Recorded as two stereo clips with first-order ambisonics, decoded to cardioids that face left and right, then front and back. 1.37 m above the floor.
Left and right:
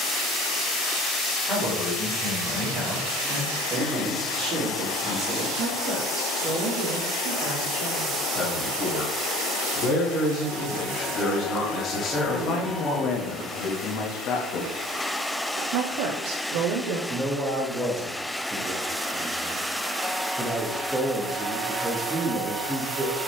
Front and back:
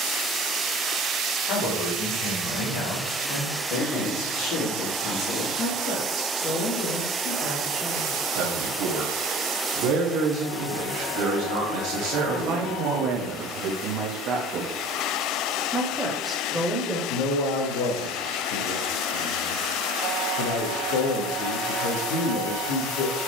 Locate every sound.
1.5 s a man speaking: 30° right, 4 m
3.7 s a man speaking: 30° right, 3.5 m
5.6 s a woman speaking: 50° right, 2.5 m
8.3 s a man speaking: 165° left, 2.5 m
12.3 s a woman speaking: 130° left, 1.8 m
15.7 s a woman speaking: 90° right, 1.7 m
17.1 s a man speaking: 10° right, 1.7 m